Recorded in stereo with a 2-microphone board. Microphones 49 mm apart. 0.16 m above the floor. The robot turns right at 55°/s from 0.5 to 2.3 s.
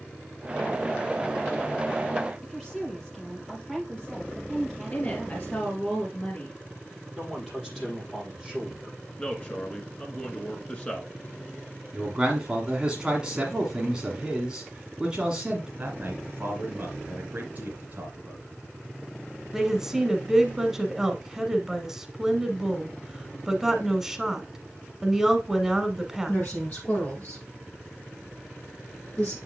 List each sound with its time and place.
2.4 s a woman speaking: 10° left (ahead or behind), 3.5 m
4.9 s a woman speaking: 40° left (ahead or behind), 3 m
7.2 s a man speaking: 10° left (ahead or behind), 6 m
9.2 s a man speaking: 25° left (ahead or behind), 1.5 m
11.9 s a man speaking: 15° right (ahead or behind), 1.6 m
15.8 s a man speaking: 35° right (ahead or behind), 1.9 m
19.5 s a woman speaking: 10° right (ahead or behind), 1.1 m
26.3 s a woman speaking: 40° left (ahead or behind), 4.5 m